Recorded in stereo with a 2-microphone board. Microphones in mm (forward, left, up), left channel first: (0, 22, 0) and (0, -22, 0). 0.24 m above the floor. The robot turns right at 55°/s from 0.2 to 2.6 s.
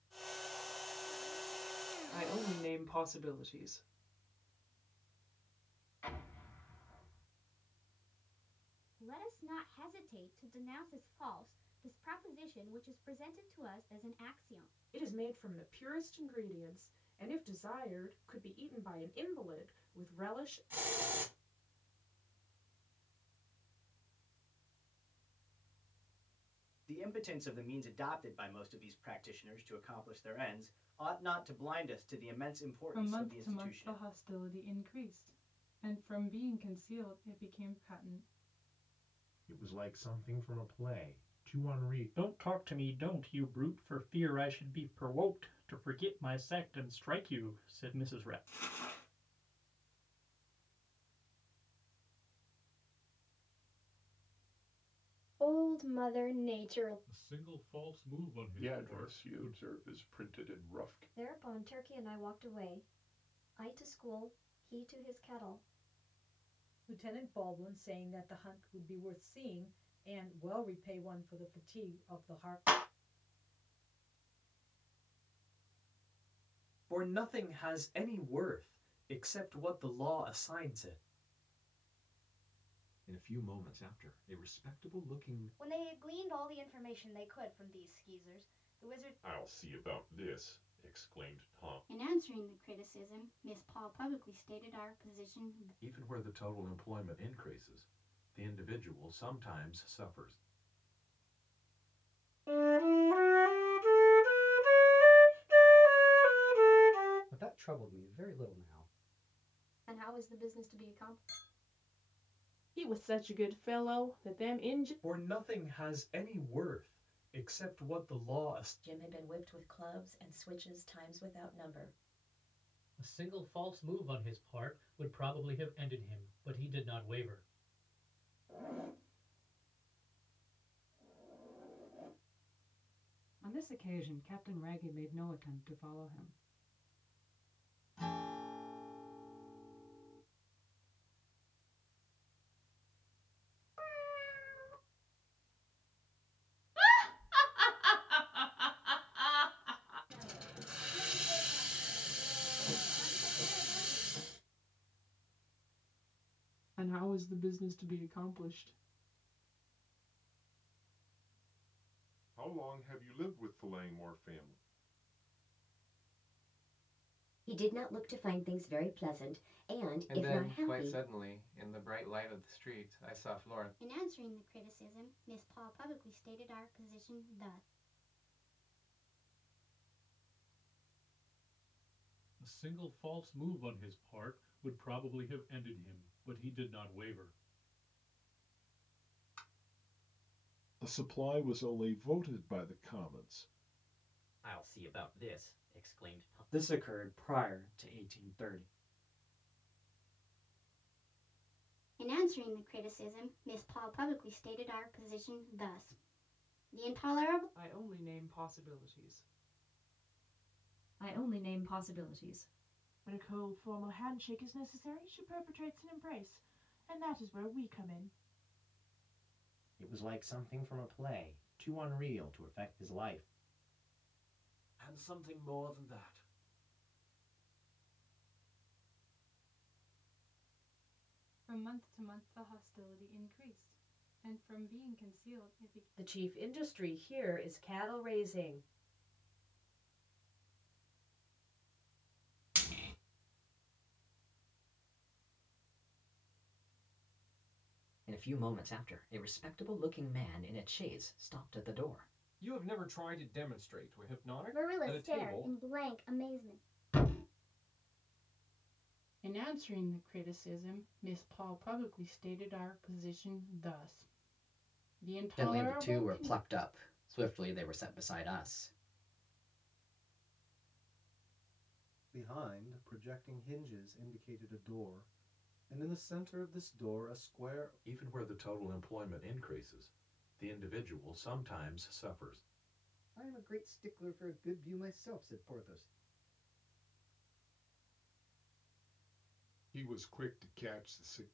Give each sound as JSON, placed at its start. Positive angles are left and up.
{"t": 2.1, "sound": "a woman speaking", "side_deg": -20, "distance_m": 1.3}
{"t": 6.0, "sound": "an explosion", "side_deg": 80, "distance_m": 1.3}
{"t": 9.0, "sound": "a woman speaking", "side_deg": 10, "distance_m": 1.3}
{"t": 14.9, "sound": "a woman speaking", "side_deg": 25, "distance_m": 1.3}
{"t": 20.7, "sound": "a hiss", "side_deg": -50, "distance_m": 0.7}
{"t": 26.9, "sound": "a man speaking", "side_deg": -5, "distance_m": 1.4}
{"t": 32.9, "sound": "a woman speaking", "side_deg": 25, "distance_m": 1.8}
{"t": 39.5, "sound": "a man speaking", "side_deg": 45, "distance_m": 2.0}
{"t": 42.2, "sound": "a man speaking", "side_deg": -20, "distance_m": 1.1}
{"t": 48.5, "sound": "crumpling", "side_deg": 65, "distance_m": 0.8}
{"t": 55.4, "sound": "a woman speaking", "side_deg": 10, "distance_m": 1.0}
{"t": 57.1, "sound": "a man speaking", "side_deg": -10, "distance_m": 1.9}
{"t": 58.6, "sound": "a man speaking", "side_deg": 0, "distance_m": 1.2}
{"t": 61.2, "sound": "a woman speaking", "side_deg": 25, "distance_m": 1.5}
{"t": 66.9, "sound": "a woman speaking", "side_deg": -10, "distance_m": 1.0}
{"t": 72.7, "sound": "a clap", "side_deg": -40, "distance_m": 1.2}
{"t": 76.9, "sound": "a man speaking", "side_deg": -10, "distance_m": 1.1}
{"t": 83.1, "sound": "a man speaking", "side_deg": 40, "distance_m": 2.0}
{"t": 85.6, "sound": "a woman speaking", "side_deg": -15, "distance_m": 1.8}
{"t": 89.2, "sound": "a man speaking", "side_deg": 5, "distance_m": 1.5}
{"t": 91.9, "sound": "a woman speaking", "side_deg": 45, "distance_m": 1.5}
{"t": 95.8, "sound": "a man speaking", "side_deg": 35, "distance_m": 1.5}
{"t": 102.5, "sound": "a flute", "side_deg": -70, "distance_m": 0.6}
{"t": 107.3, "sound": "a man speaking", "side_deg": -30, "distance_m": 1.6}
{"t": 109.9, "sound": "a woman speaking", "side_deg": 30, "distance_m": 1.5}
{"t": 111.3, "sound": "a clink", "side_deg": 65, "distance_m": 1.5}
{"t": 112.8, "sound": "a woman speaking", "side_deg": -5, "distance_m": 1.0}
{"t": 115.0, "sound": "a man speaking", "side_deg": 0, "distance_m": 1.7}
{"t": 118.8, "sound": "a woman speaking", "side_deg": 20, "distance_m": 1.7}
{"t": 123.0, "sound": "a man speaking", "side_deg": -35, "distance_m": 1.3}
{"t": 128.5, "sound": "a zipper", "side_deg": -25, "distance_m": 1.2}
{"t": 133.4, "sound": "a woman speaking", "side_deg": 40, "distance_m": 1.9}
{"t": 138.0, "sound": "a guitar", "side_deg": 5, "distance_m": 1.2}
{"t": 143.8, "sound": "a cat meowing", "side_deg": 70, "distance_m": 1.6}
{"t": 146.8, "sound": "a giggle", "side_deg": 10, "distance_m": 1.5}
{"t": 150.1, "sound": "a hiss", "side_deg": -20, "distance_m": 0.7}
{"t": 156.8, "sound": "a woman speaking", "side_deg": 40, "distance_m": 2.0}
{"t": 162.4, "sound": "a man speaking", "side_deg": 20, "distance_m": 1.1}
{"t": 167.5, "sound": "a woman speaking", "side_deg": 20, "distance_m": 1.1}
{"t": 170.1, "sound": "a man speaking", "side_deg": 30, "distance_m": 1.2}
{"t": 173.8, "sound": "a woman speaking", "side_deg": 20, "distance_m": 1.1}
{"t": 182.4, "sound": "a man speaking", "side_deg": 0, "distance_m": 1.3}
{"t": 189.4, "sound": "tapping", "side_deg": 35, "distance_m": 2.0}
{"t": 190.8, "sound": "a man speaking", "side_deg": 10, "distance_m": 1.1}
{"t": 194.4, "sound": "a man speaking", "side_deg": 40, "distance_m": 1.8}
{"t": 196.5, "sound": "a man speaking", "side_deg": 20, "distance_m": 1.1}
{"t": 202.0, "sound": "a woman speaking", "side_deg": 45, "distance_m": 1.7}
{"t": 207.6, "sound": "a woman speaking", "side_deg": -30, "distance_m": 1.4}
{"t": 211.0, "sound": "a woman speaking", "side_deg": 45, "distance_m": 2.0}
{"t": 213.1, "sound": "a woman speaking", "side_deg": -35, "distance_m": 1.5}
{"t": 219.8, "sound": "a man speaking", "side_deg": -25, "distance_m": 1.1}
{"t": 224.8, "sound": "a man speaking", "side_deg": 25, "distance_m": 1.8}
{"t": 231.5, "sound": "a woman speaking", "side_deg": -25, "distance_m": 1.0}
{"t": 236.0, "sound": "a woman speaking", "side_deg": -15, "distance_m": 1.4}
{"t": 242.6, "sound": "frying", "side_deg": -45, "distance_m": 0.8}
{"t": 248.1, "sound": "a man speaking", "side_deg": 40, "distance_m": 1.5}
{"t": 252.4, "sound": "a man speaking", "side_deg": 10, "distance_m": 1.6}
{"t": 254.5, "sound": "a woman speaking", "side_deg": -10, "distance_m": 1.2}
{"t": 256.9, "sound": "a thud", "side_deg": 50, "distance_m": 1.4}
{"t": 259.2, "sound": "a woman speaking", "side_deg": -10, "distance_m": 1.1}
{"t": 265.4, "sound": "a man speaking", "side_deg": 20, "distance_m": 1.0}
{"t": 272.1, "sound": "a man speaking", "side_deg": -25, "distance_m": 1.0}
{"t": 277.9, "sound": "a man speaking", "side_deg": 5, "distance_m": 1.5}
{"t": 283.2, "sound": "a man speaking", "side_deg": -30, "distance_m": 1.1}
{"t": 289.7, "sound": "a man speaking", "side_deg": 5, "distance_m": 0.9}